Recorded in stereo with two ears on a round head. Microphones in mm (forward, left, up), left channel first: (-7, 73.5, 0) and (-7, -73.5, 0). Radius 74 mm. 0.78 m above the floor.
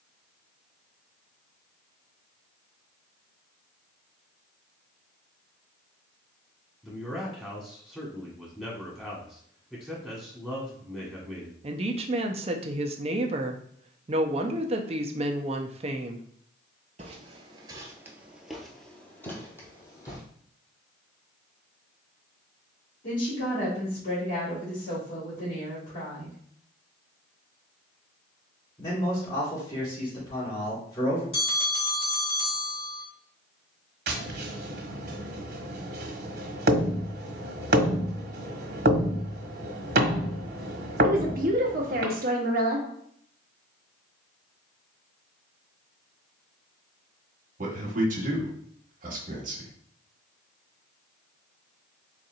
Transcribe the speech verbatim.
The Murat house certainly was never a palace, except as love may have made it. And each man said to his neighbor, "No wonder that these men won fame." Then she got up and spread it out over the sofa with an air of pride. Then most awful fear seized upon all, for over It was a beautiful fairy story, Marilla. What have we to do? Asked Nancy.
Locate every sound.
6.8 s a man speaking: 5° left (ahead or behind), 1.7 m
11.6 s a woman speaking: 35° right (ahead or behind), 0.6 m
17.0 s footsteps: 40° right (ahead or behind), 0.9 m; by 20.2 s 20° left (ahead or behind), 1.7 m
23.0 s a woman speaking: 55° left (ahead or behind), 2 m
28.8 s a man speaking: 25° left (ahead or behind), 2.5 m
31.3 s a bell: 35° left (ahead or behind), 2.5 m
34.1 s tapping: 70° right (ahead or behind), 1.3 m
41.0 s a woman speaking: 55° right (ahead or behind), 1.1 m
47.6 s a man speaking: 50° right (ahead or behind), 1.5 m